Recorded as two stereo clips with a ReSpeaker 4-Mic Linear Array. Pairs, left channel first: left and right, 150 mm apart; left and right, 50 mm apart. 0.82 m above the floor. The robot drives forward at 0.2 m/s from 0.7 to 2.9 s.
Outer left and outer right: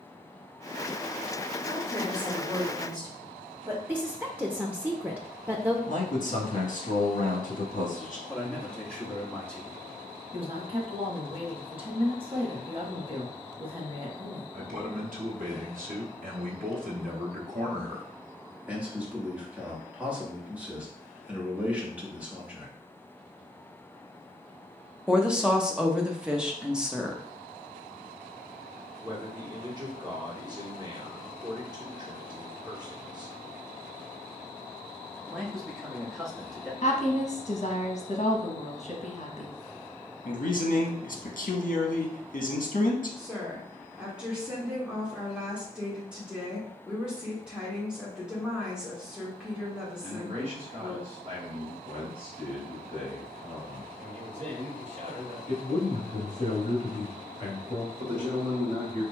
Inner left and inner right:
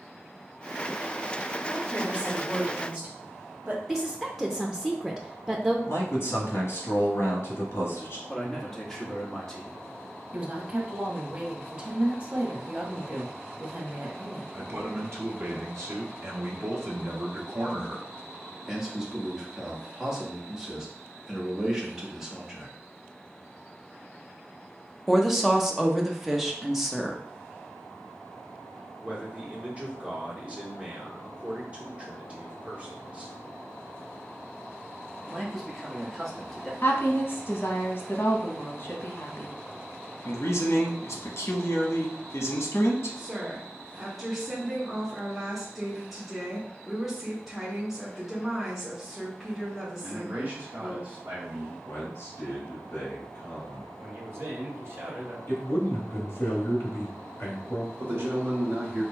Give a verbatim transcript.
Catherine said a word against it, but they suspected some secret, but though... Mike would sometimes stroll round to the postage. But I never take sugar in my tea. He was not kept long and waiting for ten minutes later at the automobile with Henriette Cohen. I put him into a bathing suit, and we both endeavored to corner her. Hence his belief cannot possibly consist in a relation to this object. Pour the sauce over the fish and serve. Whether the image of God is in man according to the Trinity of persons. Life was becoming accustomed to death. Happiness desires that all the world should be happy. And reasoning is peculiarly his instrument? Sir, after sending off our last data today, we received tidings of the demise of Sir Peter Levison. And a gracious goddess, I mean, whence did they come? When he was in, he shouted out. It wouldn't have been failure to be bankrupt. But the gentleman not here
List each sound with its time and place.
1.6 s a woman speaking: 30° right (ahead or behind), 1.4 m; by 3.8 s 25° right (ahead or behind), 1.6 m
3.9 s a woman speaking: 10° right (ahead or behind), 0.5 m
5.8 s a man speaking: 55° left (ahead or behind), 1.5 m
8.3 s a man speaking: 10° left (ahead or behind), 1.2 m
10.3 s a woman speaking: 35° right (ahead or behind), 1.2 m
14.5 s a man speaking: 60° right (ahead or behind), 1.3 m
18.7 s a man speaking: 10° right (ahead or behind), 1.2 m
25.1 s a woman speaking: 5° right (ahead or behind), 0.6 m
29.0 s a man speaking: 25° right (ahead or behind), 1.1 m
35.2 s a man speaking: 5° left (ahead or behind), 1.2 m
36.8 s a woman speaking: 50° left (ahead or behind), 0.9 m
40.2 s a man speaking: 65° left (ahead or behind), 0.9 m
43.2 s a woman speaking: 5° right (ahead or behind), 1.3 m
50.0 s a man speaking: 40° right (ahead or behind), 1.2 m
51.9 s a man speaking: 45° left (ahead or behind), 1.4 m
54.0 s a man speaking: 50° right (ahead or behind), 2.5 m
55.5 s a man speaking: 50° left (ahead or behind), 1.4 m
58.0 s a man speaking: 55° right (ahead or behind), 1.9 m